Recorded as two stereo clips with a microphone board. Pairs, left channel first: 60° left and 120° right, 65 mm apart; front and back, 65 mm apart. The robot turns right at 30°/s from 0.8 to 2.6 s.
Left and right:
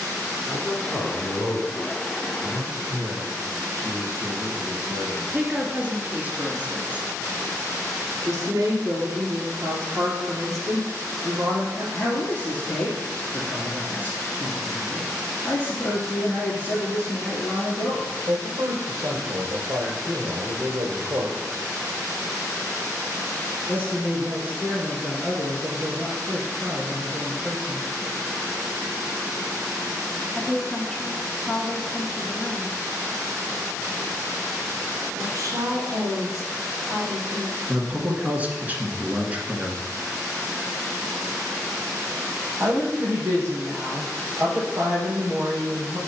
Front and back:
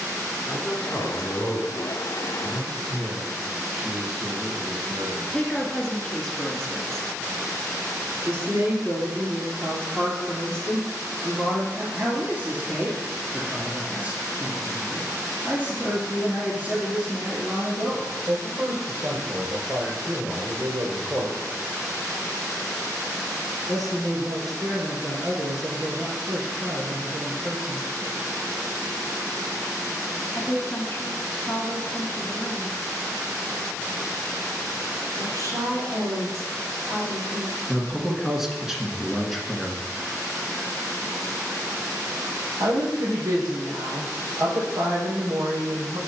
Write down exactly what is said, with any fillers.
Take our present case, for instance. Yesterday, Bill came to our park, for instance, and bought a how is it, Kate? I suppose you and I had settled this matter long ago. Well, the first essential of a fire funeral is they go to court. Lester made no experiments on others, but they were not first tried on their own person. Every country, follow country around. Shaw owns in a public house kitchen with a large fire. I was pretty busy now, up at five in the morning and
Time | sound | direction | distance
0.5 | a man speaking | 35° left | 1.7 m
2.4 | a man speaking | 160° right | 2 m
5.3 | a woman speaking | 75° right | 1.6 m
8.2 | a woman speaking | 140° right | 2.5 m
11.7 | a man speaking | 115° left | 1.9 m
18.3 | a man speaking | 140° right | 3 m
23.7 | a man speaking | straight behind | 2.5 m
30.4 | a woman speaking | straight ahead | 1.0 m
35.1 | a woman speaking | 150° right | 3 m
37.7 | a man speaking | 105° right | 1.4 m
42.6 | a woman speaking | 170° right | 4 m